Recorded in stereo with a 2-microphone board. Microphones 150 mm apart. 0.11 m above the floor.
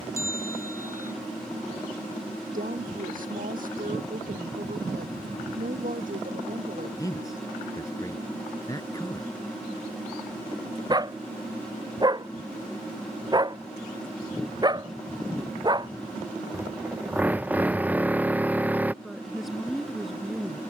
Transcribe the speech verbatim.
Down to a small square opening overhead, no larger than an envelope. Yes, that's great. That color.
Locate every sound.
0.1 s a bell: 20° left (ahead or behind)
2.5 s a woman speaking: 60° right (ahead or behind)
7.0 s a man speaking: 25° left (ahead or behind)
10.9 s a dog barking: 25° right (ahead or behind)
16.5 s a drill: 10° right (ahead or behind)
19.0 s a woman speaking: centre (ahead or behind)